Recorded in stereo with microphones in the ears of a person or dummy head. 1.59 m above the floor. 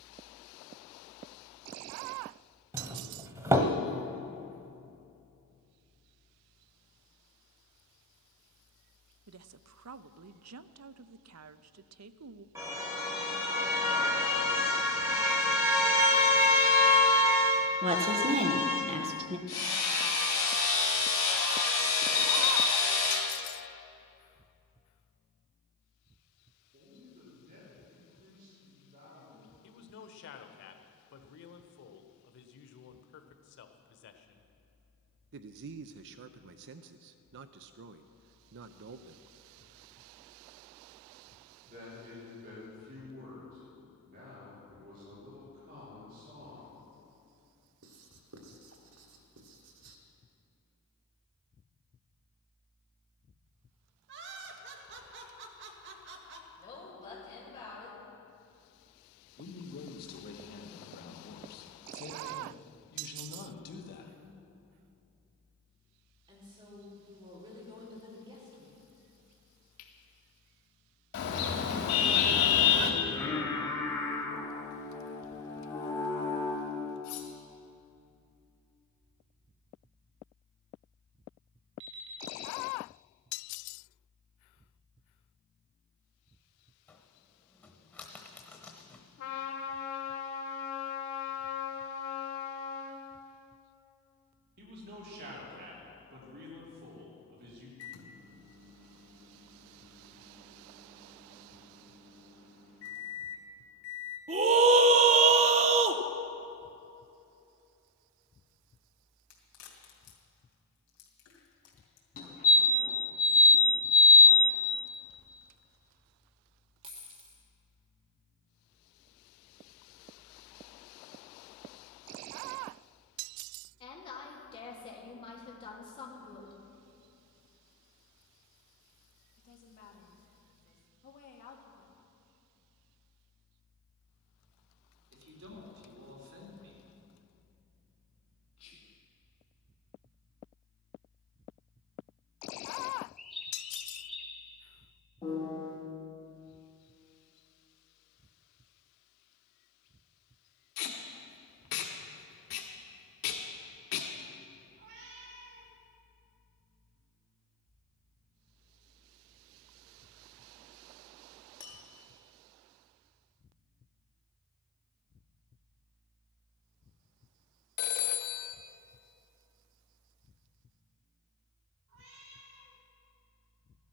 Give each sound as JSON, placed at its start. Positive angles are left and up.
{"t": 2.7, "sound": "a doorbell", "side_deg": -20, "distance_m": 0.9}
{"t": 9.3, "sound": "a woman speaking", "side_deg": -75, "distance_m": 0.5}
{"t": 12.6, "sound": "a car horn", "side_deg": -10, "distance_m": 2.5}
{"t": 17.8, "sound": "a woman speaking", "side_deg": -30, "distance_m": 1.3}
{"t": 19.5, "sound": "hammering", "side_deg": 30, "distance_m": 6.5}
{"t": 22.1, "sound": "an alarm clock", "side_deg": 55, "distance_m": 4.5}
{"t": 26.7, "sound": "a man speaking", "side_deg": -40, "distance_m": 5.0}
{"t": 29.6, "sound": "a man speaking", "side_deg": 55, "distance_m": 1.3}
{"t": 35.3, "sound": "a man speaking", "side_deg": -60, "distance_m": 0.5}
{"t": 41.6, "sound": "a man speaking", "side_deg": -45, "distance_m": 4.0}
{"t": 47.8, "sound": "writing", "side_deg": -80, "distance_m": 1.6}
{"t": 54.1, "sound": "laughter", "side_deg": -60, "distance_m": 2.5}
{"t": 56.6, "sound": "a woman speaking", "side_deg": 25, "distance_m": 6.5}
{"t": 59.4, "sound": "a man speaking", "side_deg": 55, "distance_m": 1.9}
{"t": 66.3, "sound": "a woman speaking", "side_deg": -20, "distance_m": 4.0}
{"t": 69.8, "sound": "cutlery clinking", "side_deg": 55, "distance_m": 1.6}
{"t": 71.1, "sound": "a car horn", "side_deg": 70, "distance_m": 4.0}
{"t": 73.0, "sound": "singing", "side_deg": 20, "distance_m": 2.5}
{"t": 77.0, "sound": "cutlery clinking", "side_deg": 65, "distance_m": 2.5}
{"t": 81.8, "sound": "an alarm clock", "side_deg": -50, "distance_m": 1.2}
{"t": 86.9, "sound": "a cupboard door", "side_deg": 5, "distance_m": 0.9}
{"t": 89.2, "sound": "a trumpet", "side_deg": 85, "distance_m": 3.0}
{"t": 94.6, "sound": "a man speaking", "side_deg": -55, "distance_m": 3.0}
{"t": 97.8, "sound": "a microwave", "side_deg": 75, "distance_m": 2.0}
{"t": 104.3, "sound": "a scream", "side_deg": -35, "distance_m": 1.1}
{"t": 109.3, "sound": "a crack", "side_deg": 75, "distance_m": 3.0}
{"t": 112.2, "sound": "a fire alarm", "side_deg": 55, "distance_m": 4.5}
{"t": 116.8, "sound": "a dropped coin", "side_deg": -30, "distance_m": 1.3}
{"t": 123.8, "sound": "a woman speaking", "side_deg": 35, "distance_m": 2.5}
{"t": 129.4, "sound": "a woman speaking", "side_deg": 55, "distance_m": 2.5}
{"t": 135.1, "sound": "a man speaking", "side_deg": -80, "distance_m": 3.5}
{"t": 138.6, "sound": "whispering", "side_deg": 40, "distance_m": 0.9}
{"t": 143.2, "sound": "a bird", "side_deg": 0, "distance_m": 0.8}
{"t": 145.2, "sound": "a piano", "side_deg": 30, "distance_m": 6.0}
{"t": 150.8, "sound": "tape being pulled", "side_deg": 55, "distance_m": 1.6}
{"t": 154.8, "sound": "a cat meowing", "side_deg": -55, "distance_m": 2.0}
{"t": 161.6, "sound": "tapping", "side_deg": 15, "distance_m": 0.6}
{"t": 167.8, "sound": "a phone ringing", "side_deg": 50, "distance_m": 0.8}
{"t": 171.9, "sound": "a cat meowing", "side_deg": -75, "distance_m": 6.0}